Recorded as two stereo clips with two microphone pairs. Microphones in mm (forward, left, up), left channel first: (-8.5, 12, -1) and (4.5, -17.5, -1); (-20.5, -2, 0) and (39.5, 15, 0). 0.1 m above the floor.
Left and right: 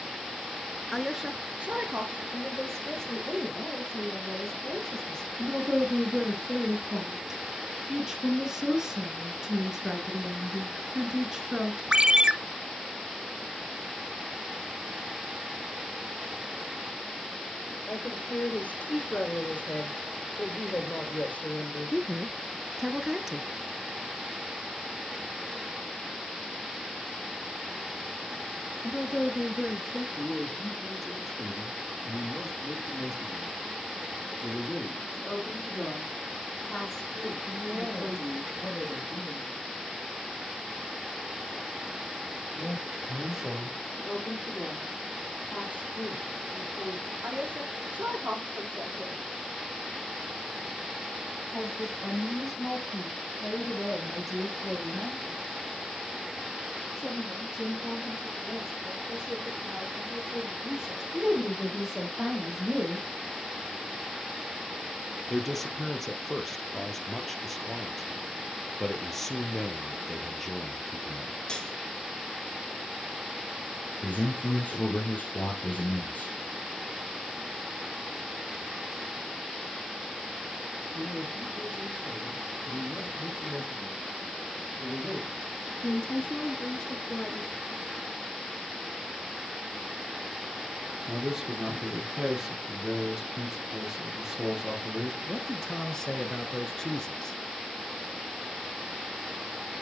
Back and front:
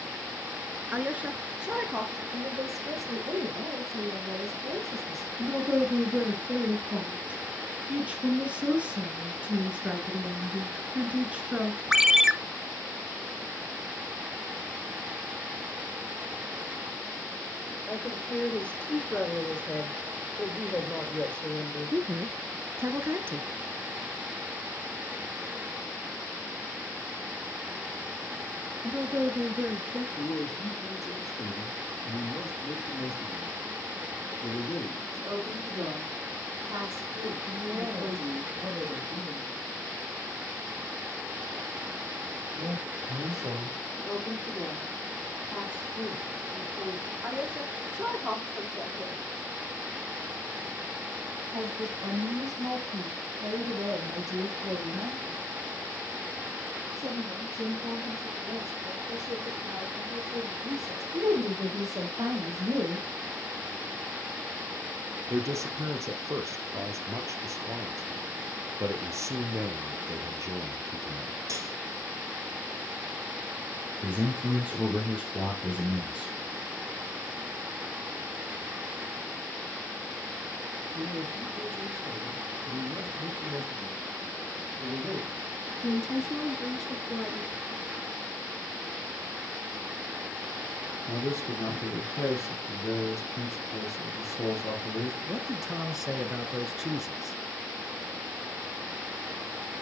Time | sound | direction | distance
0.9 | a woman speaking | 35° left | 1.2 m
2.3 | a woman speaking | 40° left | 5 m
5.4 | a woman speaking | 20° right | 1.8 m
11.9 | a ringtone | 55° right | 0.6 m
17.9 | a woman speaking | 125° left | 3.5 m
21.9 | a woman speaking | straight ahead | 1.4 m
28.8 | a woman speaking | 50° left | 1.3 m
30.1 | a man speaking | 165° right | 3 m
35.1 | a woman speaking | 35° left | 6 m
37.5 | a man speaking | 65° left | 4.5 m
42.5 | a man speaking | 10° left | 3.5 m
43.9 | a woman speaking | 140° left | 3 m
47.2 | a woman speaking | 60° right | 6 m
51.5 | a woman speaking | 25° left | 5 m
57.0 | a woman speaking | 5° left | 4.5 m
61.1 | a woman speaking | 10° left | 3.5 m
65.3 | a man speaking | 35° left | 1.9 m
71.5 | cutlery clinking | 50° left | 2.5 m
74.0 | a man speaking | 90° left | 3 m
80.9 | a man speaking | 60° left | 4 m
85.8 | a woman speaking | 115° left | 1.6 m
91.1 | a man speaking | 135° right | 3.5 m
95.2 | a man speaking | 85° left | 1.2 m